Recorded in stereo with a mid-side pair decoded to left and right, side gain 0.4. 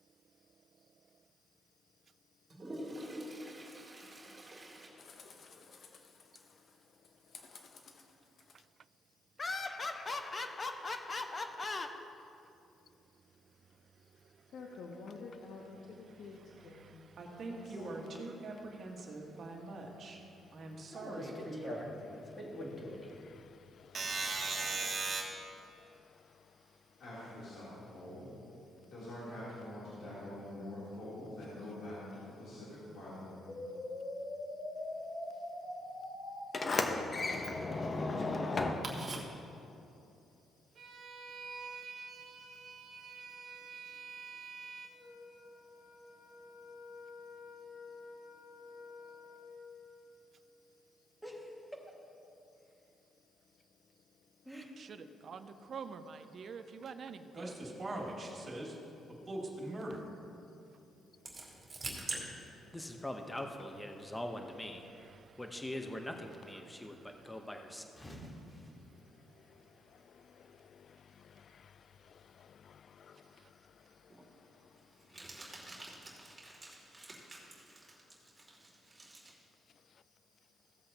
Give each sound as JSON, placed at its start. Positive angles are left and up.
{"t": 2.5, "sound": "a toilet flushing", "azimuth_deg": -35, "distance_m": 2.5}
{"t": 5.0, "sound": "a bird", "azimuth_deg": 50, "distance_m": 1.0}
{"t": 9.4, "sound": "laughter", "azimuth_deg": 30, "distance_m": 1.0}
{"t": 14.5, "sound": "a woman speaking", "azimuth_deg": 70, "distance_m": 0.9}
{"t": 17.2, "sound": "a woman speaking", "azimuth_deg": -60, "distance_m": 1.6}
{"t": 20.9, "sound": "a man speaking", "azimuth_deg": 30, "distance_m": 3.0}
{"t": 23.9, "sound": "a buzzer", "azimuth_deg": -45, "distance_m": 1.5}
{"t": 27.0, "sound": "a man speaking", "azimuth_deg": 65, "distance_m": 3.5}
{"t": 33.5, "sound": "an explosion", "azimuth_deg": 50, "distance_m": 1.9}
{"t": 36.5, "sound": "a sliding door", "azimuth_deg": 35, "distance_m": 0.9}
{"t": 38.8, "sound": "ticking", "azimuth_deg": -45, "distance_m": 1.5}
{"t": 40.8, "sound": "a violin", "azimuth_deg": -60, "distance_m": 1.3}
{"t": 45.0, "sound": "a flute", "azimuth_deg": 40, "distance_m": 2.0}
{"t": 51.2, "sound": "laughter", "azimuth_deg": -5, "distance_m": 2.0}
{"t": 54.8, "sound": "a woman speaking", "azimuth_deg": -60, "distance_m": 0.5}
{"t": 57.3, "sound": "a man speaking", "azimuth_deg": -40, "distance_m": 2.5}
{"t": 61.2, "sound": "a crack", "azimuth_deg": -35, "distance_m": 2.5}
{"t": 62.7, "sound": "a man speaking", "azimuth_deg": 5, "distance_m": 0.9}
{"t": 68.0, "sound": "a thud", "azimuth_deg": 20, "distance_m": 1.7}
{"t": 74.1, "sound": "crumpling", "azimuth_deg": -25, "distance_m": 2.5}